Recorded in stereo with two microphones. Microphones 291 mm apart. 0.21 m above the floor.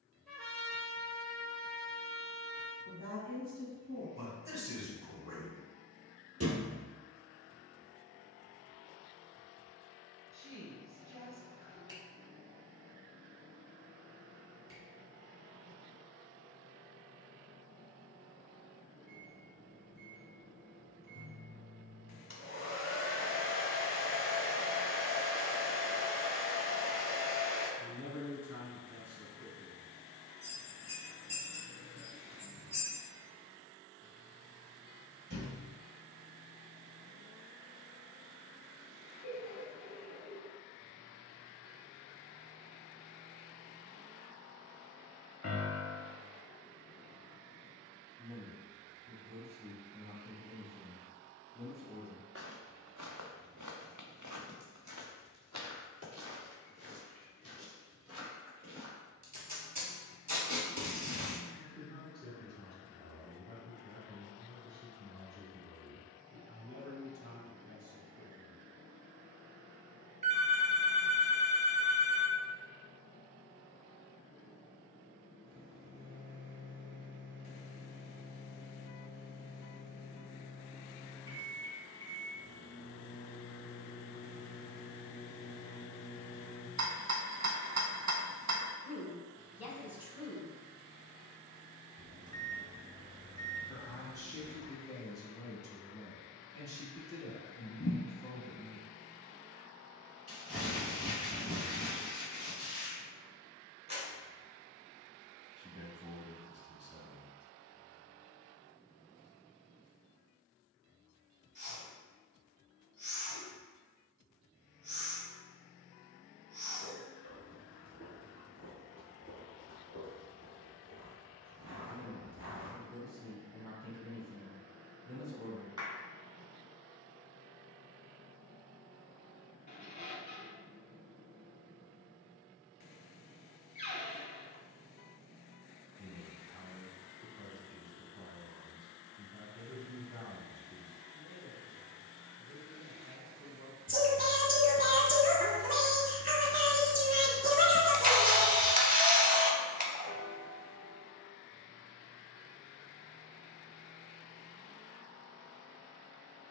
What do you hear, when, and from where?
0.3 s a trumpet: 5° left (ahead or behind), 1.7 m
2.9 s a woman speaking: 40° right (ahead or behind), 1.8 m
4.2 s a man speaking: 10° right (ahead or behind), 1.6 m
6.4 s a thud: 55° right (ahead or behind), 0.9 m
10.3 s a woman speaking: 10° right (ahead or behind), 1.8 m
11.9 s a finger snap: 15° right (ahead or behind), 0.9 m
14.7 s a camera shutter: 45° right (ahead or behind), 2.0 m
19.1 s a microwave: 45° right (ahead or behind), 1.5 m
22.3 s a hair dryer: 40° left (ahead or behind), 1.0 m
27.8 s a man speaking: 5° right (ahead or behind), 1.7 m
30.4 s a bell: 45° right (ahead or behind), 1.5 m
35.3 s a thud: 80° right, 1.5 m
39.2 s laughter: 5° left (ahead or behind), 1.2 m
45.4 s a piano: 50° left (ahead or behind), 0.6 m
48.2 s a man speaking: 20° right (ahead or behind), 1.2 m
52.4 s footsteps: 45° right (ahead or behind), 0.8 m
59.2 s tape being pulled: 70° right (ahead or behind), 1.5 m
61.5 s a man speaking: 15° right (ahead or behind), 1.2 m
66.5 s a man speaking: 35° right (ahead or behind), 1.4 m
70.2 s a phone ringing: 25° right (ahead or behind), 0.6 m
75.5 s a microwave: 40° left (ahead or behind), 1.6 m
82.4 s a microwave: 20° right (ahead or behind), 1.9 m
86.8 s a rattle: 60° right (ahead or behind), 0.5 m
88.8 s a woman speaking: 5° right (ahead or behind), 1.2 m
92.0 s a microwave: 25° right (ahead or behind), 0.8 m
93.7 s a man speaking: 10° left (ahead or behind), 1.0 m
97.8 s a thud: 35° left (ahead or behind), 0.5 m
100.3 s crumpling: 50° right (ahead or behind), 1.8 m
103.9 s a clap: 20° right (ahead or behind), 1.3 m
105.6 s a man speaking: 20° right (ahead or behind), 1.3 m
111.5 s a whoosh: 25° left (ahead or behind), 1.7 m
117.2 s breathing: 45° right (ahead or behind), 1.6 m
121.9 s a man speaking: 15° right (ahead or behind), 1.7 m
125.8 s a clap: 15° right (ahead or behind), 1.3 m
129.7 s a squeak: 25° left (ahead or behind), 0.7 m
136.0 s a man speaking: 15° right (ahead or behind), 1.2 m
141.1 s a man speaking: 40° left (ahead or behind), 1.9 m
143.9 s singing: 30° right (ahead or behind), 0.8 m
147.8 s a camera shutter: 25° right (ahead or behind), 0.6 m
150.0 s a piano: 35° right (ahead or behind), 1.4 m